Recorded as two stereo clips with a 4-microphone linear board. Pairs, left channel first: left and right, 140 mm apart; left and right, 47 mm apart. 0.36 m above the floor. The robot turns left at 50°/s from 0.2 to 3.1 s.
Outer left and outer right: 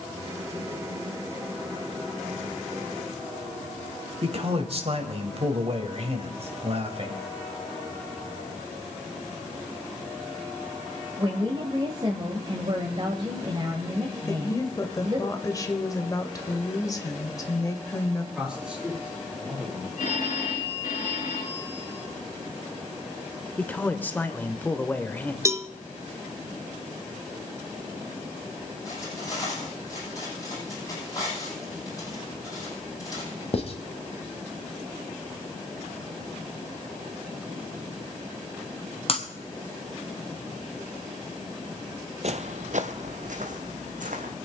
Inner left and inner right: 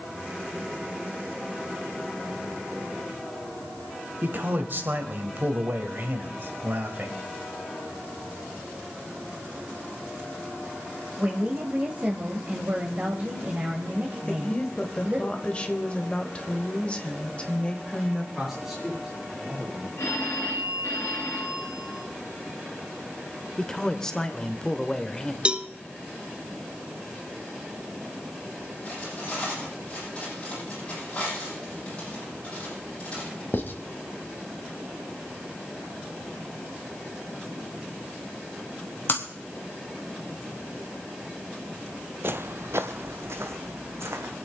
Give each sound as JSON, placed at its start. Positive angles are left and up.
{"t": 4.2, "sound": "a man speaking", "side_deg": -50, "distance_m": 1.8}
{"t": 11.2, "sound": "a woman speaking", "side_deg": -40, "distance_m": 1.3}
{"t": 14.3, "sound": "a woman speaking", "side_deg": 25, "distance_m": 1.3}
{"t": 18.3, "sound": "a man speaking", "side_deg": -5, "distance_m": 6.5}
{"t": 20.0, "sound": "a phone ringing", "side_deg": 65, "distance_m": 3.0}
{"t": 23.6, "sound": "a man speaking", "side_deg": 10, "distance_m": 1.0}
{"t": 25.4, "sound": "a cowbell", "side_deg": -20, "distance_m": 0.5}
{"t": 28.9, "sound": "cutlery clinking", "side_deg": 25, "distance_m": 9.0}
{"t": 33.5, "sound": "writing", "side_deg": 50, "distance_m": 1.3}
{"t": 39.1, "sound": "breaking glass", "side_deg": 45, "distance_m": 1.5}
{"t": 42.2, "sound": "footsteps", "side_deg": -55, "distance_m": 0.6}